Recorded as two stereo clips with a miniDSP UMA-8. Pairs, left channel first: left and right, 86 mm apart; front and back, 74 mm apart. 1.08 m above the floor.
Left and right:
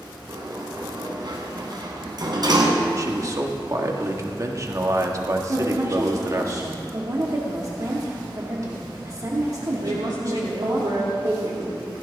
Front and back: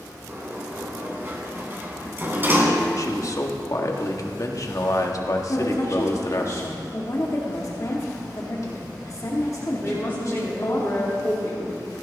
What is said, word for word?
She was so quietly conventionalized by city clothes that our... One of the girls glanced from her to the sun next to me.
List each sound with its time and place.
0.3 s a sliding door: 120° right, 2 m
3.0 s a man speaking: 40° right, 1.5 m
5.5 s a woman speaking: 40° right, 2 m
9.8 s a woman speaking: 60° right, 5.5 m